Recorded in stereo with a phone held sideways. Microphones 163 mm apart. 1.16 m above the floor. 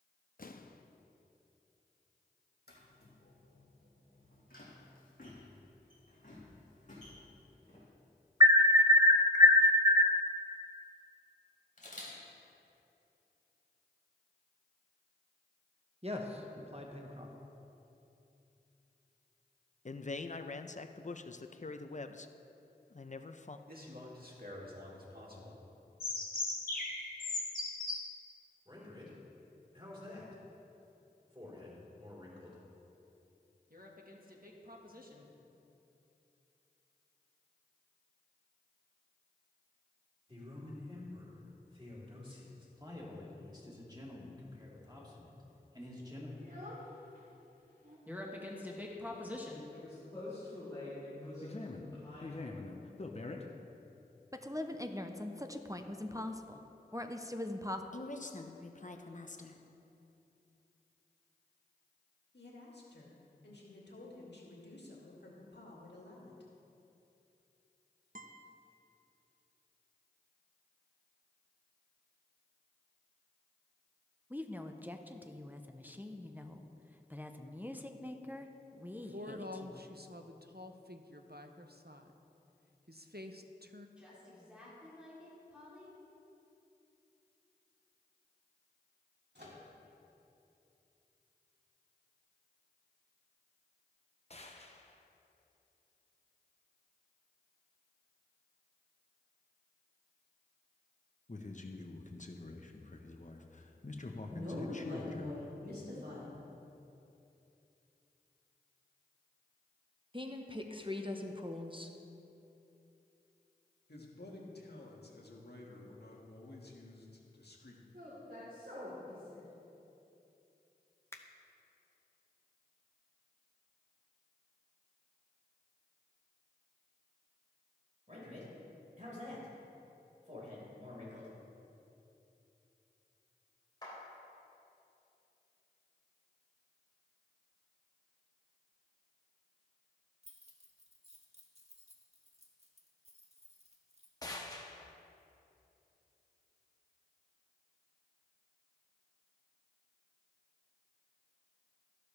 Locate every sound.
0.4 s an explosion: 55° left (ahead or behind), 0.7 m
2.7 s footsteps: 70° left (ahead or behind), 3 m; by 7.8 s 40° left (ahead or behind), 5 m
8.4 s an alarm: 20° right (ahead or behind), 0.8 m
11.8 s a camera shutter: 50° left (ahead or behind), 3.5 m
16.0 s a man speaking: 35° right (ahead or behind), 0.9 m
19.9 s a man speaking: 45° left (ahead or behind), 0.5 m
23.7 s a man speaking: 60° right (ahead or behind), 2.5 m
26.0 s a bird: 60° left (ahead or behind), 1.8 m
28.6 s a man speaking: 30° right (ahead or behind), 4 m
33.7 s a woman speaking: 55° right (ahead or behind), 1.6 m
40.3 s a man speaking: 30° right (ahead or behind), 3.5 m
42.8 s a man speaking: 25° right (ahead or behind), 2.5 m
46.4 s a child speaking: 55° right (ahead or behind), 1.7 m
48.1 s a woman speaking: 10° right (ahead or behind), 1.3 m
49.7 s a woman speaking: 25° left (ahead or behind), 3.5 m
51.4 s a man speaking: 35° left (ahead or behind), 0.7 m
54.3 s a woman speaking: 20° right (ahead or behind), 0.6 m
57.9 s a woman speaking: 50° left (ahead or behind), 0.8 m
62.3 s a woman speaking: 80° left, 2.5 m
68.2 s a guitar: 50° right (ahead or behind), 0.9 m
74.3 s a woman speaking: 10° right (ahead or behind), 0.7 m
79.0 s a woman speaking: 65° right (ahead or behind), 0.8 m
84.0 s a woman speaking: 5° right (ahead or behind), 3 m
89.3 s a microwave: 75° right (ahead or behind), 2.5 m
94.3 s a gunshot: 35° left (ahead or behind), 1.0 m
101.3 s a man speaking: 45° left (ahead or behind), 0.9 m
104.3 s a woman speaking: 70° right (ahead or behind), 4.5 m
110.1 s a woman speaking: 30° right (ahead or behind), 0.9 m
113.9 s a man speaking: 75° left (ahead or behind), 1.8 m
117.9 s a woman speaking: 70° right (ahead or behind), 3.5 m
121.1 s a finger snap: 15° left (ahead or behind), 0.8 m
128.1 s a man speaking: 45° right (ahead or behind), 4.5 m
133.8 s a clap: 25° left (ahead or behind), 3.5 m
140.2 s keys jangling: 35° right (ahead or behind), 1.4 m
144.2 s a gunshot: 20° left (ahead or behind), 1.0 m